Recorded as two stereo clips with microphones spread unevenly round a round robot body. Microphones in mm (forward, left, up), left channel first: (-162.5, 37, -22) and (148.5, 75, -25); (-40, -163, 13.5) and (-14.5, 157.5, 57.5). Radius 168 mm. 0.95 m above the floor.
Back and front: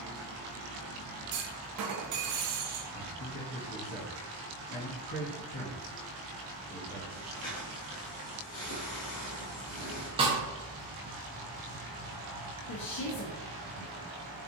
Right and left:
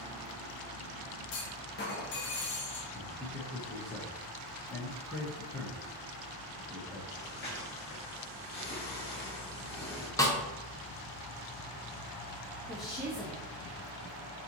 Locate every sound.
1.3 s a clunk: 35° right, 0.5 m
2.9 s a man speaking: 160° right, 1.0 m
7.1 s breathing: 150° right, 1.6 m
10.2 s a snare drum: 45° right, 0.6 m
12.7 s a woman speaking: straight behind, 0.8 m